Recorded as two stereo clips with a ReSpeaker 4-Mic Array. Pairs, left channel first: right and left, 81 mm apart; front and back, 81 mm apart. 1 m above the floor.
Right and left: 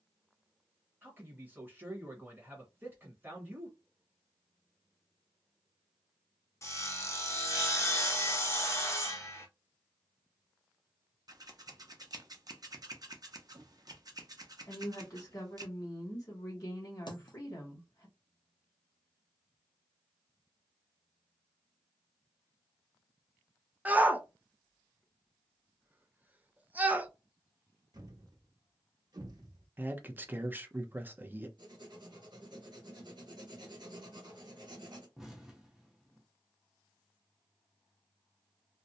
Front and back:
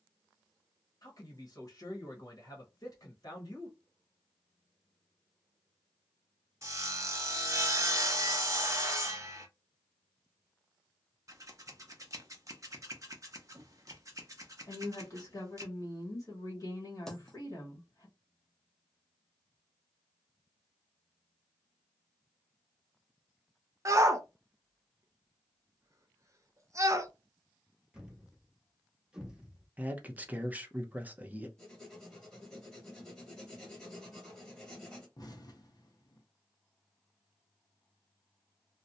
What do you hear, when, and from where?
1.0 s a man speaking: 30° left, 0.9 m
6.6 s sawing: 135° right, 0.8 m
11.3 s scissors: 130° left, 0.6 m
14.7 s a woman speaking: 40° right, 1.4 m
17.1 s a dropped coin: 85° right, 0.7 m
23.9 s a shout: 150° left, 0.5 m
27.9 s a thud: 100° left, 0.8 m
29.8 s a man speaking: 130° left, 0.5 m
31.6 s writing: 80° left, 1.3 m
35.2 s an explosion: 5° left, 0.8 m